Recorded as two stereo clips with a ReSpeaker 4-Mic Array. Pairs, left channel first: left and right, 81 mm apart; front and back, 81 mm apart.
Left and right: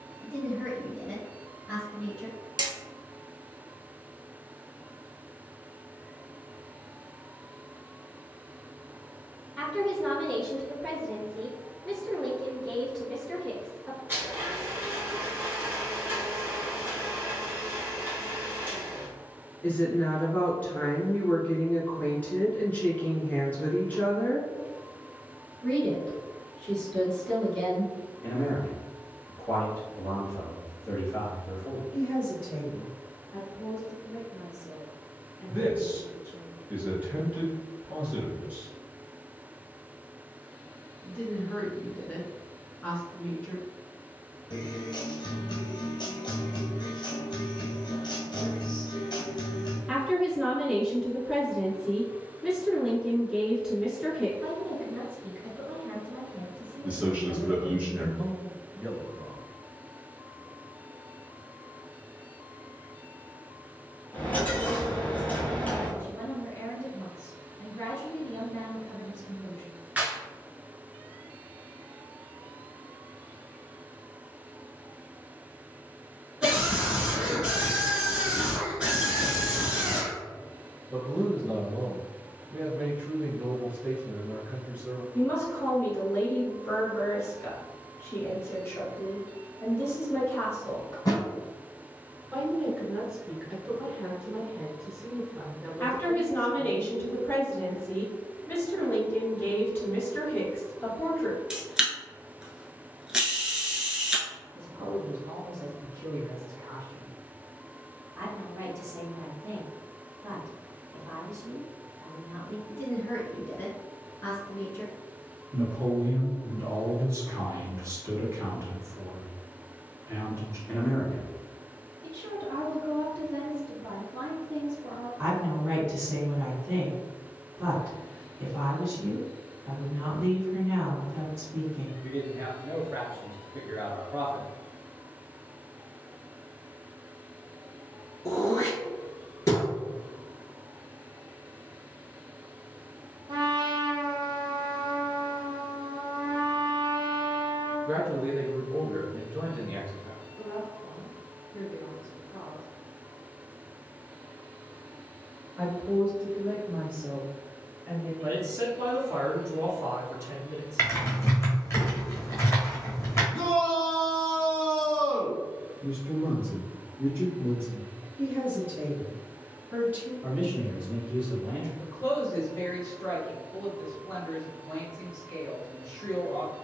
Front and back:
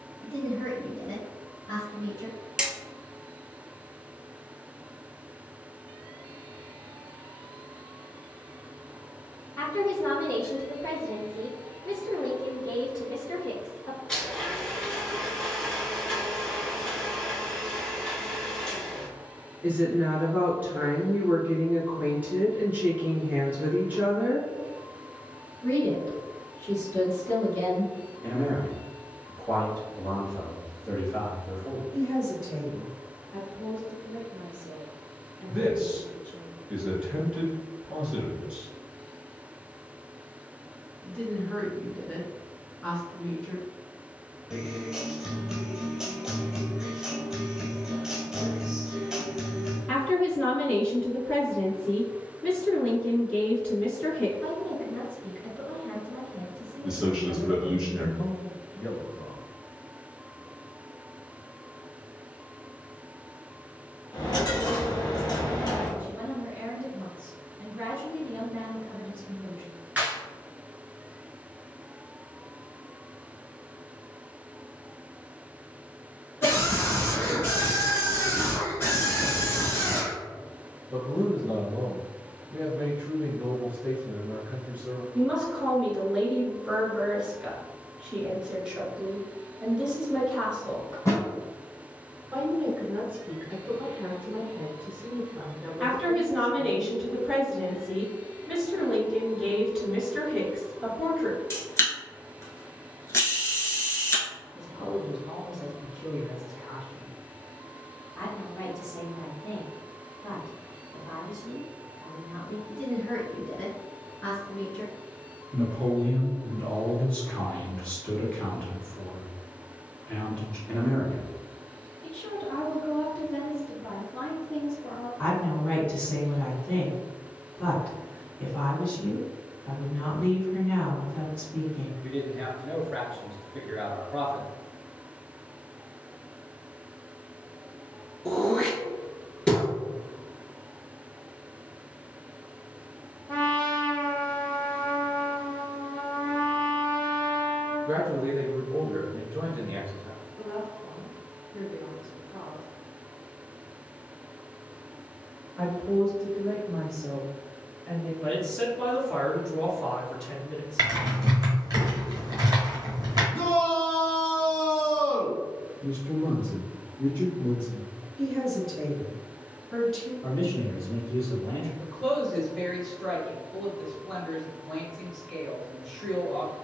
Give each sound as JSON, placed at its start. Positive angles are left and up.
{"t": 0.2, "sound": "a woman speaking", "azimuth_deg": -10, "distance_m": 1.5}
{"t": 2.6, "sound": "hammering", "azimuth_deg": -100, "distance_m": 0.6}
{"t": 9.6, "sound": "a woman speaking", "azimuth_deg": 0, "distance_m": 1.9}
{"t": 14.1, "sound": "a blender", "azimuth_deg": -75, "distance_m": 1.4}
{"t": 19.6, "sound": "a woman speaking", "azimuth_deg": 135, "distance_m": 1.2}
{"t": 25.6, "sound": "a woman speaking", "azimuth_deg": 15, "distance_m": 1.7}
{"t": 28.2, "sound": "a man speaking", "azimuth_deg": 60, "distance_m": 1.9}
{"t": 31.9, "sound": "a woman speaking", "azimuth_deg": 25, "distance_m": 1.7}
{"t": 33.3, "sound": "a woman speaking", "azimuth_deg": 55, "distance_m": 1.4}
{"t": 35.5, "sound": "a man speaking", "azimuth_deg": -120, "distance_m": 1.4}
{"t": 41.0, "sound": "a woman speaking", "azimuth_deg": 55, "distance_m": 1.1}
{"t": 44.5, "sound": "a guitar", "azimuth_deg": 95, "distance_m": 1.0}
{"t": 49.9, "sound": "a woman speaking", "azimuth_deg": -20, "distance_m": 1.6}
{"t": 54.4, "sound": "a woman speaking", "azimuth_deg": -50, "distance_m": 1.2}
{"t": 56.8, "sound": "a man speaking", "azimuth_deg": -120, "distance_m": 1.1}
{"t": 58.2, "sound": "a man speaking", "azimuth_deg": -15, "distance_m": 1.1}
{"t": 64.1, "sound": "a dropped coin", "azimuth_deg": 25, "distance_m": 1.1}
{"t": 66.0, "sound": "a woman speaking", "azimuth_deg": 130, "distance_m": 1.5}
{"t": 70.0, "sound": "a clap", "azimuth_deg": -130, "distance_m": 1.1}
{"t": 76.4, "sound": "a scream", "azimuth_deg": -20, "distance_m": 1.8}
{"t": 80.9, "sound": "a man speaking", "azimuth_deg": -135, "distance_m": 1.3}
{"t": 85.1, "sound": "a woman speaking", "azimuth_deg": 105, "distance_m": 1.2}
{"t": 90.9, "sound": "a thud", "azimuth_deg": 45, "distance_m": 1.8}
{"t": 92.3, "sound": "a woman speaking", "azimuth_deg": -155, "distance_m": 1.2}
{"t": 95.8, "sound": "a woman speaking", "azimuth_deg": 100, "distance_m": 1.3}
{"t": 101.5, "sound": "a camera shutter", "azimuth_deg": -15, "distance_m": 0.9}
{"t": 104.5, "sound": "a man speaking", "azimuth_deg": -100, "distance_m": 1.4}
{"t": 108.2, "sound": "a woman speaking", "azimuth_deg": -40, "distance_m": 1.9}
{"t": 112.7, "sound": "a woman speaking", "azimuth_deg": 60, "distance_m": 1.3}
{"t": 115.5, "sound": "a man speaking", "azimuth_deg": -65, "distance_m": 1.5}
{"t": 120.7, "sound": "a man speaking", "azimuth_deg": 40, "distance_m": 1.6}
{"t": 122.0, "sound": "a woman speaking", "azimuth_deg": -70, "distance_m": 1.2}
{"t": 125.2, "sound": "a woman speaking", "azimuth_deg": -50, "distance_m": 1.8}
{"t": 132.0, "sound": "a man speaking", "azimuth_deg": -90, "distance_m": 1.2}
{"t": 138.2, "sound": "throat clearing", "azimuth_deg": 75, "distance_m": 1.1}
{"t": 143.3, "sound": "a trumpet", "azimuth_deg": -70, "distance_m": 0.7}
{"t": 147.9, "sound": "a man speaking", "azimuth_deg": -140, "distance_m": 1.4}
{"t": 150.4, "sound": "a woman speaking", "azimuth_deg": 110, "distance_m": 1.9}
{"t": 155.6, "sound": "a woman speaking", "azimuth_deg": -90, "distance_m": 1.1}
{"t": 158.2, "sound": "a man speaking", "azimuth_deg": -75, "distance_m": 1.3}
{"t": 160.8, "sound": "typing on a keyboard", "azimuth_deg": 145, "distance_m": 1.1}
{"t": 163.3, "sound": "a shout", "azimuth_deg": 30, "distance_m": 1.2}
{"t": 165.8, "sound": "a man speaking", "azimuth_deg": -45, "distance_m": 1.8}
{"t": 168.2, "sound": "a woman speaking", "azimuth_deg": -85, "distance_m": 1.1}
{"t": 170.2, "sound": "a man speaking", "azimuth_deg": -20, "distance_m": 1.6}
{"t": 171.8, "sound": "a woman speaking", "azimuth_deg": 85, "distance_m": 1.3}